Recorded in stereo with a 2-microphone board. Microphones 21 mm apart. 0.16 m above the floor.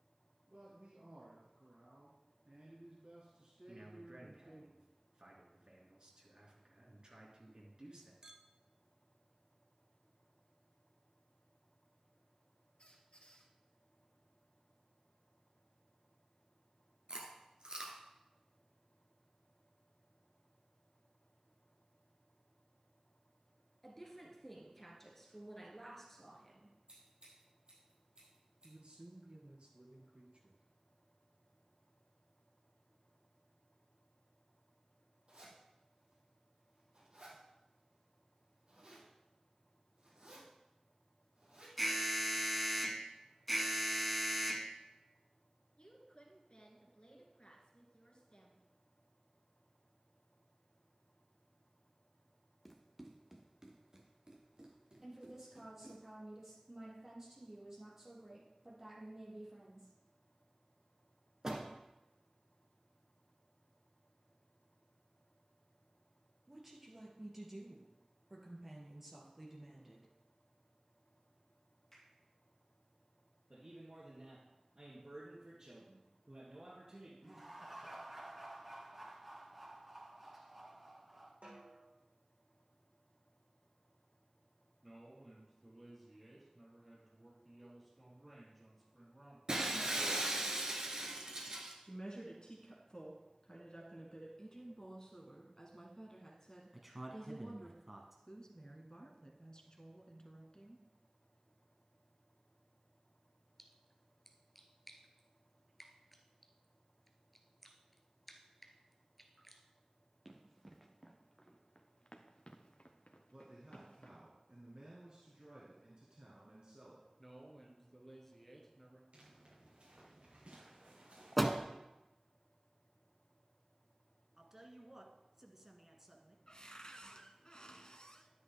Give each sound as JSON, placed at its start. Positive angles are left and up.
{"t": 0.5, "sound": "a man speaking", "side_deg": -65, "distance_m": 3.0}
{"t": 3.7, "sound": "a man speaking", "side_deg": -50, "distance_m": 2.5}
{"t": 8.2, "sound": "a clink", "side_deg": -35, "distance_m": 0.8}
{"t": 12.8, "sound": "a squeak", "side_deg": 70, "distance_m": 2.0}
{"t": 17.1, "sound": "chewing", "side_deg": -45, "distance_m": 1.7}
{"t": 23.8, "sound": "a woman speaking", "side_deg": 15, "distance_m": 2.0}
{"t": 26.9, "sound": "scissors", "side_deg": -50, "distance_m": 5.0}
{"t": 28.6, "sound": "a man speaking", "side_deg": -65, "distance_m": 3.0}
{"t": 35.3, "sound": "a zipper", "side_deg": -60, "distance_m": 4.0}
{"t": 41.8, "sound": "an alarm", "side_deg": -5, "distance_m": 1.0}
{"t": 45.8, "sound": "a woman speaking", "side_deg": 55, "distance_m": 2.5}
{"t": 52.6, "sound": "running footsteps", "side_deg": 10, "distance_m": 1.4}
{"t": 55.0, "sound": "a woman speaking", "side_deg": -20, "distance_m": 4.5}
{"t": 61.4, "sound": "a door slam", "side_deg": -30, "distance_m": 1.7}
{"t": 66.5, "sound": "a woman speaking", "side_deg": -10, "distance_m": 3.0}
{"t": 71.9, "sound": "a finger snap", "side_deg": 10, "distance_m": 5.0}
{"t": 73.5, "sound": "a man speaking", "side_deg": -55, "distance_m": 2.5}
{"t": 77.2, "sound": "laughter", "side_deg": -20, "distance_m": 1.5}
{"t": 81.4, "sound": "a snare drum", "side_deg": -85, "distance_m": 3.0}
{"t": 84.8, "sound": "a man speaking", "side_deg": 0, "distance_m": 4.0}
{"t": 89.5, "sound": "breaking glass", "side_deg": -35, "distance_m": 1.5}
{"t": 91.8, "sound": "a woman speaking", "side_deg": 40, "distance_m": 2.0}
{"t": 94.4, "sound": "a woman speaking", "side_deg": 30, "distance_m": 1.1}
{"t": 96.7, "sound": "a man speaking", "side_deg": -5, "distance_m": 1.1}
{"t": 98.3, "sound": "a woman speaking", "side_deg": 40, "distance_m": 1.5}
{"t": 103.6, "sound": "a splash", "side_deg": 5, "distance_m": 1.1}
{"t": 110.2, "sound": "running footsteps", "side_deg": -5, "distance_m": 1.9}
{"t": 113.3, "sound": "a man speaking", "side_deg": -45, "distance_m": 1.9}
{"t": 117.2, "sound": "a man speaking", "side_deg": 15, "distance_m": 2.0}
{"t": 119.1, "sound": "footsteps", "side_deg": -65, "distance_m": 4.5}
{"t": 121.4, "sound": "a door slam", "side_deg": 0, "distance_m": 0.9}
{"t": 124.4, "sound": "a woman speaking", "side_deg": -25, "distance_m": 1.4}
{"t": 126.5, "sound": "a cupboard door", "side_deg": 40, "distance_m": 0.8}